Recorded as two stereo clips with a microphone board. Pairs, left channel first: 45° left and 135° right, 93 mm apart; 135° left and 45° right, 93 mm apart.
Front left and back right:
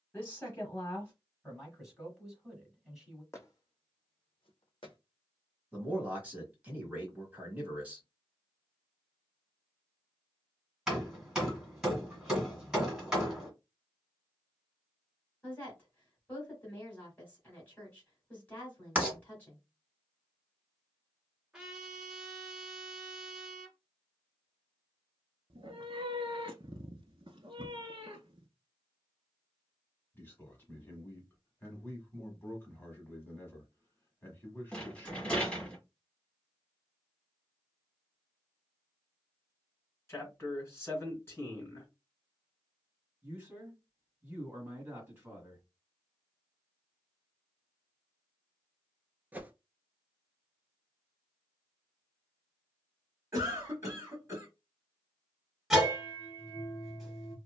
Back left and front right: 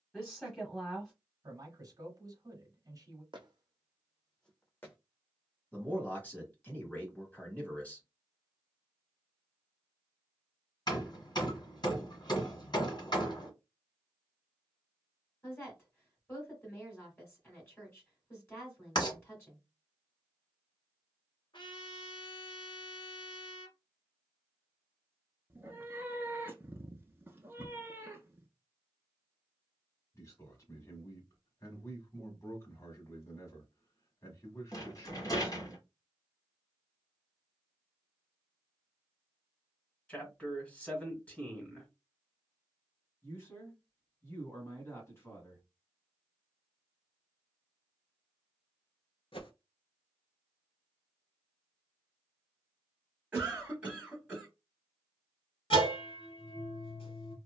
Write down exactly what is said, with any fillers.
This second laugh. Her microscope was hooded, and she was. The Morlocks, at any rate, were carnivorous. Cosette, both at the mayor's office and at church, was dazzling and touching. These thoughts made him weep, and weep more broken-heartedly than ever, and he wished that she... Chapter seventeen. You, sir? You are my adopted father.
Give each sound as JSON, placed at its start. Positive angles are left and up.
{"t": 0.1, "sound": "a woman speaking", "azimuth_deg": 60, "distance_m": 1.0}
{"t": 1.4, "sound": "a man speaking", "azimuth_deg": -50, "distance_m": 1.2}
{"t": 3.3, "sound": "footsteps", "azimuth_deg": -15, "distance_m": 0.7}
{"t": 5.7, "sound": "a man speaking", "azimuth_deg": 180, "distance_m": 1.4}
{"t": 10.9, "sound": "hammering", "azimuth_deg": 145, "distance_m": 1.6}
{"t": 15.4, "sound": "a woman speaking", "azimuth_deg": 95, "distance_m": 1.6}
{"t": 18.9, "sound": "writing", "azimuth_deg": 155, "distance_m": 1.3}
{"t": 21.5, "sound": "a trumpet", "azimuth_deg": 140, "distance_m": 1.1}
{"t": 25.5, "sound": "a cat meowing", "azimuth_deg": -110, "distance_m": 0.6}
{"t": 30.1, "sound": "a man speaking", "azimuth_deg": 95, "distance_m": 1.2}
{"t": 34.7, "sound": "a rattle", "azimuth_deg": 115, "distance_m": 1.1}
{"t": 40.1, "sound": "a man speaking", "azimuth_deg": 75, "distance_m": 1.8}
{"t": 43.2, "sound": "a man speaking", "azimuth_deg": 170, "distance_m": 1.8}
{"t": 49.3, "sound": "a whoosh", "azimuth_deg": 155, "distance_m": 0.5}
{"t": 53.3, "sound": "a cough", "azimuth_deg": -110, "distance_m": 1.1}
{"t": 55.7, "sound": "a bell", "azimuth_deg": 140, "distance_m": 1.3}